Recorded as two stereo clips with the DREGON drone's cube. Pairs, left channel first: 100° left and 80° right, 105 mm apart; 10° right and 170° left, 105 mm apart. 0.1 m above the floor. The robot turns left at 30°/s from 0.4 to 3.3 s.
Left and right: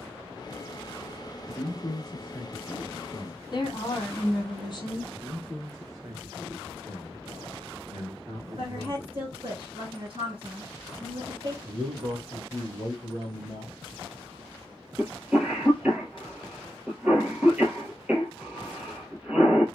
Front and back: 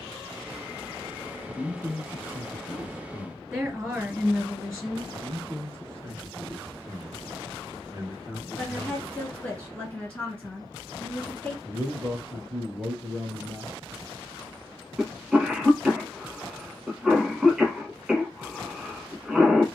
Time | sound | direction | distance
1.5 | a man speaking | 85° left | 1.2 m
3.5 | a woman speaking | 100° left | 1.9 m
5.1 | a man speaking | straight behind | 1.3 m
8.6 | a woman speaking | 85° right | 2.0 m
11.7 | a man speaking | 105° right | 1.8 m
15.0 | a cough | 120° right | 1.1 m